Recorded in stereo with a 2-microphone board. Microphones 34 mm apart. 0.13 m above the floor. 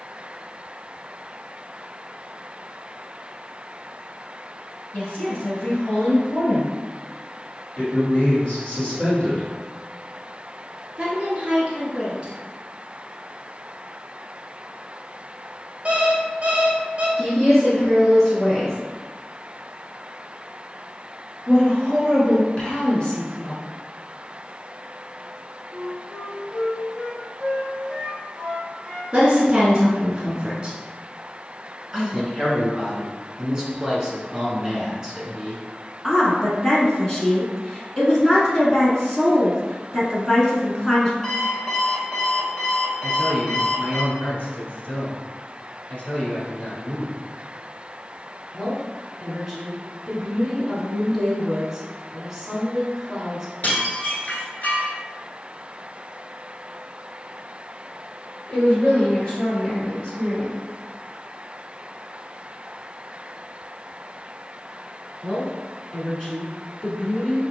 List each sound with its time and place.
4.9 s a woman speaking: 30° left (ahead or behind), 1.2 m
7.8 s a man speaking: 25° left (ahead or behind), 1.7 m
11.0 s a woman speaking: 25° right (ahead or behind), 1.2 m
15.8 s an alarm clock: 35° right (ahead or behind), 0.9 m
17.2 s a woman speaking: 5° left (ahead or behind), 1.2 m
21.5 s a woman speaking: 25° left (ahead or behind), 1.5 m
25.7 s a flute: 15° left (ahead or behind), 1.1 m
29.1 s a woman speaking: 20° right (ahead or behind), 1.0 m
31.9 s a man speaking: 20° right (ahead or behind), 1.1 m
36.0 s a woman speaking: 15° left (ahead or behind), 1.1 m
41.2 s an alarm clock: 10° left (ahead or behind), 1.7 m
43.0 s a man speaking: 40° left (ahead or behind), 1.4 m
48.5 s a woman speaking: 15° right (ahead or behind), 1.1 m
53.6 s dishes clattering: 50° left (ahead or behind), 1.3 m
58.5 s a woman speaking: 10° left (ahead or behind), 2.0 m
65.2 s a woman speaking: 25° left (ahead or behind), 1.2 m